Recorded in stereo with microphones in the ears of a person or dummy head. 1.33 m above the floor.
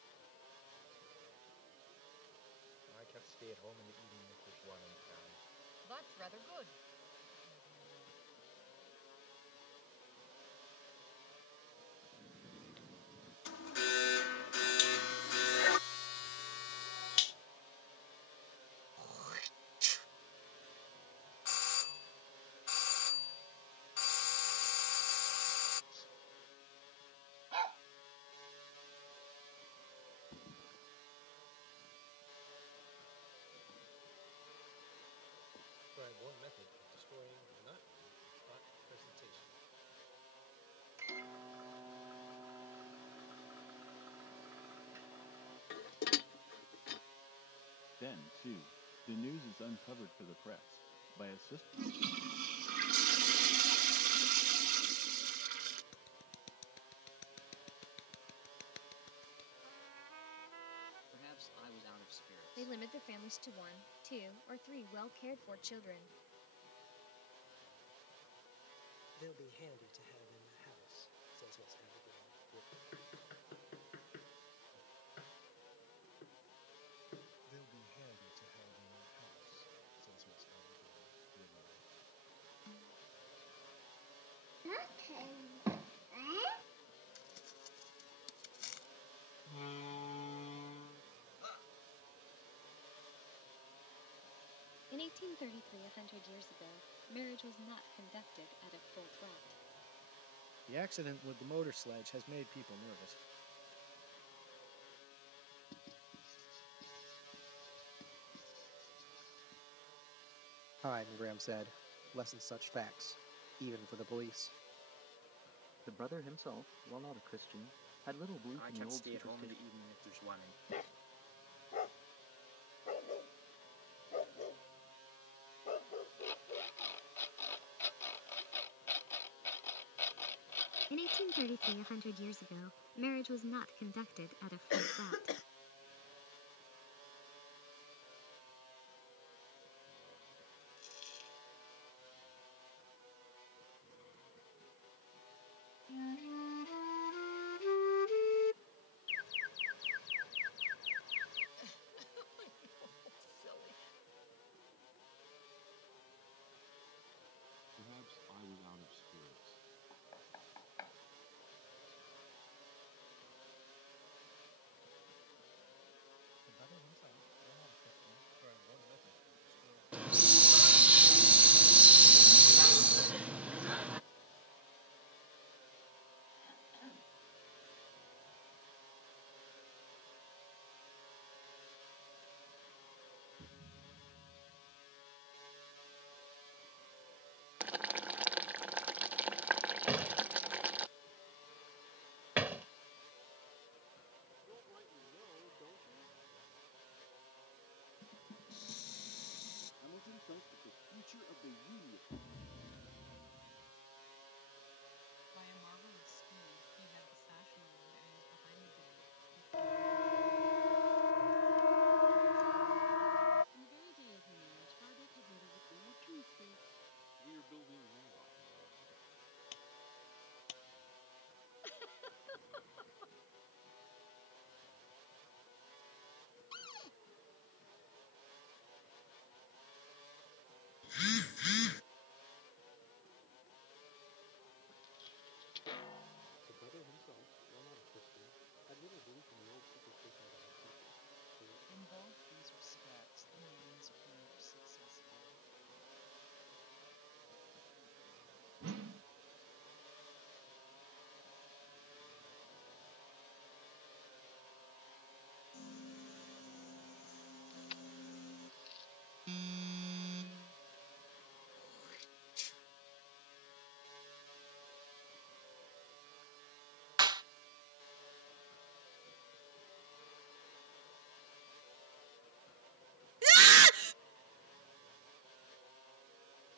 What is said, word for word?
I can't stay at home in the evening if there's one in town. That's rather good. Describe one method of destroying the monotony of thought presentation. Then, too, the news is uncovered for the press by a system. Perhaps I was out of spirits. They limit their families to one, two, or three well-cared-for children. They'll be handy to have in the house, says Miss Abigail. They'll be handy to have in the house, says Miss Abigail. In eighteen thirty-three, a hundred years ago, marriage was not conducted at a full trot. The accident with the motor sledge has made people nervous. Hi, Graham said. Lessons such facts, even for the police. The brother himself, while not a Christian, had little belief in the old superstition. I can't stay at home in the evening if there's one in. In eighteen thirty-three, a hundred years ago, marriage was not conducted at a full trot. Perhaps I was out of spirits. The brother himself, while not a Christian, described one method of destroying. Don't rightly know, don't you? Hamilton felt that the future of the Union. By a marvelous speed, he had the sash lowered and was behind the bed. On the very day of her marriage, Barbaik had noted that. What do you think we are building now? The brother himself, while not a Christian, had little belief in the old superstitions of his people. In both these respects, the meetings proved successful.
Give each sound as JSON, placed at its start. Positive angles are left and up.
{"t": 2.9, "sound": "a man speaking", "side_deg": 0}
{"t": 5.8, "sound": "a woman speaking", "side_deg": -5}
{"t": 12.1, "sound": "snoring", "side_deg": 5}
{"t": 13.4, "sound": "an alarm", "side_deg": 65}
{"t": 14.8, "sound": "a buzzer", "side_deg": 80}
{"t": 19.0, "sound": "throat clearing", "side_deg": -65}
{"t": 21.4, "sound": "a doorbell", "side_deg": 50}
{"t": 25.9, "sound": "tearing paper", "side_deg": 30}
{"t": 27.5, "sound": "a dog barking", "side_deg": -30}
{"t": 30.3, "sound": "a thud", "side_deg": 60}
{"t": 36.0, "sound": "a man speaking", "side_deg": -30}
{"t": 41.0, "sound": "a microwave", "side_deg": -10}
{"t": 45.7, "sound": "dishes clattering", "side_deg": 60}
{"t": 48.0, "sound": "a man speaking", "side_deg": 10}
{"t": 51.7, "sound": "a toilet flushing", "side_deg": -50}
{"t": 55.9, "sound": "a clap", "side_deg": 80}
{"t": 59.6, "sound": "a trumpet", "side_deg": -70}
{"t": 61.1, "sound": "a man speaking", "side_deg": 85}
{"t": 62.6, "sound": "a woman speaking", "side_deg": 60}
{"t": 69.2, "sound": "a man speaking", "side_deg": 60}
{"t": 72.7, "sound": "knocking", "side_deg": 55}
{"t": 77.5, "sound": "a man speaking", "side_deg": 65}
{"t": 82.7, "sound": "a snare drum", "side_deg": 90}
{"t": 84.7, "sound": "a child speaking", "side_deg": -10}
{"t": 87.2, "sound": "crumpling", "side_deg": 60}
{"t": 89.5, "sound": "a door slam", "side_deg": 30}
{"t": 91.4, "sound": "a shout", "side_deg": 85}
{"t": 94.9, "sound": "a woman speaking", "side_deg": 35}
{"t": 100.7, "sound": "a man speaking", "side_deg": -55}
{"t": 105.7, "sound": "writing", "side_deg": 55}
{"t": 110.8, "sound": "a man speaking", "side_deg": -25}
{"t": 115.9, "sound": "a man speaking", "side_deg": -15}
{"t": 118.5, "sound": "a man speaking", "side_deg": -80}
{"t": 120.7, "sound": "a dog barking", "side_deg": 30}
{"t": 126.2, "sound": "an alarm clock", "side_deg": 15}
{"t": 130.9, "sound": "a woman speaking", "side_deg": 50}
{"t": 134.7, "sound": "a cough", "side_deg": 75}
{"t": 140.8, "sound": "a dropped coin", "side_deg": 35}
{"t": 145.9, "sound": "a flute", "side_deg": 55}
{"t": 149.1, "sound": "an alarm", "side_deg": 85}
{"t": 151.6, "sound": "a giggle", "side_deg": 85}
{"t": 157.8, "sound": "a man speaking", "side_deg": -25}
{"t": 159.9, "sound": "knocking", "side_deg": 25}
{"t": 166.5, "sound": "a man speaking", "side_deg": 35}
{"t": 168.4, "sound": "a man speaking", "side_deg": -45}
{"t": 169.9, "sound": "a hiss", "side_deg": -5}
{"t": 176.4, "sound": "a cough", "side_deg": 20}
{"t": 183.4, "sound": "a thud", "side_deg": -50}
{"t": 187.6, "sound": "boiling", "side_deg": -5}
{"t": 189.9, "sound": "a door slam", "side_deg": -5}
{"t": 194.5, "sound": "a man speaking", "side_deg": -5}
{"t": 198.0, "sound": "dishes clattering", "side_deg": 60}
{"t": 199.8, "sound": "a man speaking", "side_deg": 90}
{"t": 202.1, "sound": "a thud", "side_deg": 30}
{"t": 205.3, "sound": "a woman speaking", "side_deg": 65}
{"t": 209.5, "sound": "a siren", "side_deg": 35}
{"t": 213.5, "sound": "a woman speaking", "side_deg": 25}
{"t": 215.7, "sound": "a man speaking", "side_deg": 0}
{"t": 219.5, "sound": "a clunk", "side_deg": 85}
{"t": 221.6, "sound": "a giggle", "side_deg": 15}
{"t": 226.5, "sound": "a cupboard door", "side_deg": 20}
{"t": 230.8, "sound": "a phone buzzing", "side_deg": 50}
{"t": 234.7, "sound": "footsteps", "side_deg": 25}
{"t": 236.5, "sound": "a man speaking", "side_deg": 20}
{"t": 241.7, "sound": "a woman speaking", "side_deg": 25}
{"t": 248.6, "sound": "a whoosh", "side_deg": -75}
{"t": 255.5, "sound": "a piano", "side_deg": 75}
{"t": 257.5, "sound": "keys jangling", "side_deg": 35}
{"t": 259.3, "sound": "an alarm", "side_deg": -30}
{"t": 261.6, "sound": "throat clearing", "side_deg": 65}
{"t": 267.0, "sound": "a clap", "side_deg": -30}
{"t": 273.2, "sound": "a scream", "side_deg": -80}